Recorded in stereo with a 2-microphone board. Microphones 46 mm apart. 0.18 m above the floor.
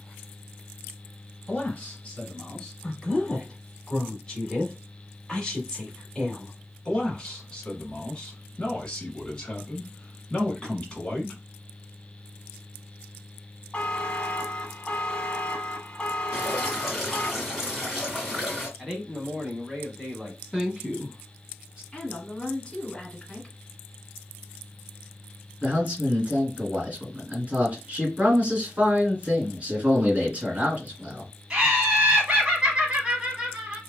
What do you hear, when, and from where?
1.5 s a man speaking: 30° left (ahead or behind), 1.6 m; by 2.7 s 25° left (ahead or behind), 1.5 m
2.8 s a woman speaking: 15° left (ahead or behind), 1.5 m
6.8 s a man speaking: 20° left (ahead or behind), 1.3 m
13.7 s a buzzer: 25° left (ahead or behind), 0.5 m
16.3 s dripping: 5° right (ahead or behind), 1.9 m
18.8 s a man speaking: 10° right (ahead or behind), 1.0 m
20.5 s a woman speaking: 25° right (ahead or behind), 1.5 m
21.9 s a woman speaking: 20° left (ahead or behind), 1.7 m
25.6 s a man speaking: 30° right (ahead or behind), 1.9 m
31.5 s laughter: 20° right (ahead or behind), 1.0 m